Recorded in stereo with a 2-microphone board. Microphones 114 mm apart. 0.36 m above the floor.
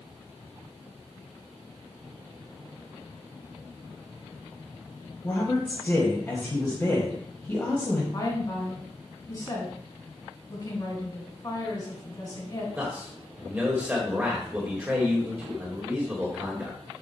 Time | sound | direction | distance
5.2 | a woman speaking | 20° left (ahead or behind) | 1.6 m
8.1 | a woman speaking | 35° left (ahead or behind) | 2.5 m
12.8 | a man speaking | 15° right (ahead or behind) | 1.6 m